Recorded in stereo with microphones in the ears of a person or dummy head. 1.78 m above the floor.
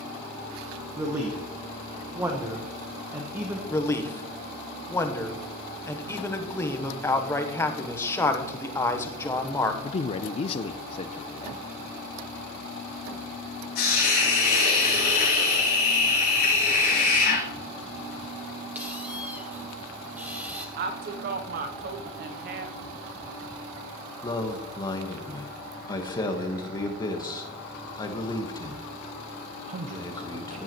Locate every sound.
1.0 s a man speaking: 15° right (ahead or behind), 1.0 m
3.7 s a man speaking: 20° left (ahead or behind), 1.0 m
9.8 s a man speaking: 35° left (ahead or behind), 0.5 m
13.8 s a hiss: 50° left (ahead or behind), 5.5 m
18.8 s a squeak: 5° right (ahead or behind), 1.3 m
20.8 s a woman speaking: 45° right (ahead or behind), 0.8 m
24.2 s a man speaking: 15° left (ahead or behind), 1.3 m
29.7 s a man speaking: 35° right (ahead or behind), 0.7 m